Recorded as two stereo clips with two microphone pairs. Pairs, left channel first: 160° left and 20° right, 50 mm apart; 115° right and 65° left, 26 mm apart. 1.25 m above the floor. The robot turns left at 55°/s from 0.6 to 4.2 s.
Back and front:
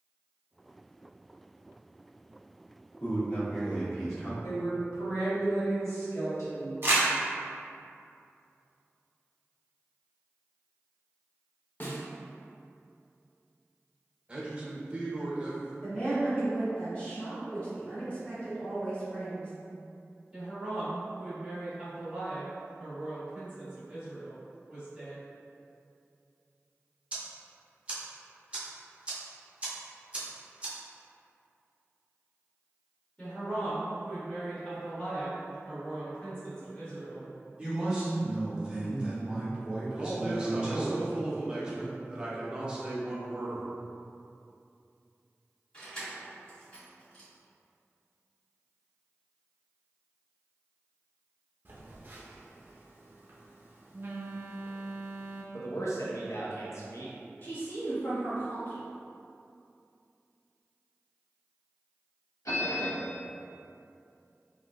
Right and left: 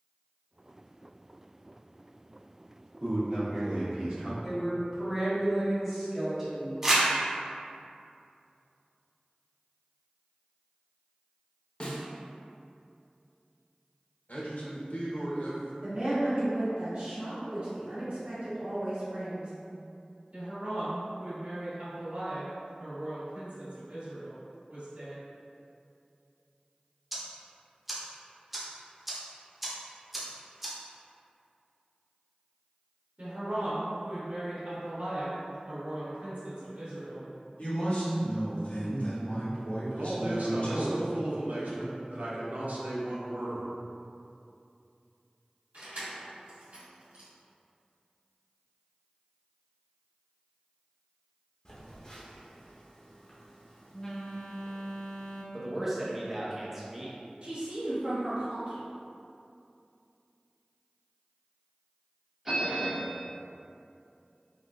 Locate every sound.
3.0 s a man speaking: 140° left, 1.1 m; by 4.3 s 70° left, 1.1 m
4.4 s a woman speaking: 150° left, 1.4 m
6.8 s crumpling: straight ahead, 0.9 m
11.8 s a snare drum: 155° right, 0.5 m
14.3 s a man speaking: 90° right, 0.8 m
15.8 s a woman speaking: 95° left, 1.9 m
20.3 s a woman speaking: 60° left, 1.6 m
27.1 s ticking: 5° right, 0.7 m
33.2 s a woman speaking: 90° left, 1.6 m
37.6 s a man speaking: 95° right, 1.4 m
39.9 s a man speaking: 50° left, 0.7 m
45.7 s keys jangling: 85° left, 1.8 m
51.6 s a phone buzzing: 55° right, 0.6 m
55.5 s a man speaking: 150° left, 0.6 m
57.4 s a woman speaking: 110° left, 1.2 m
62.5 s a bell: 145° left, 1.2 m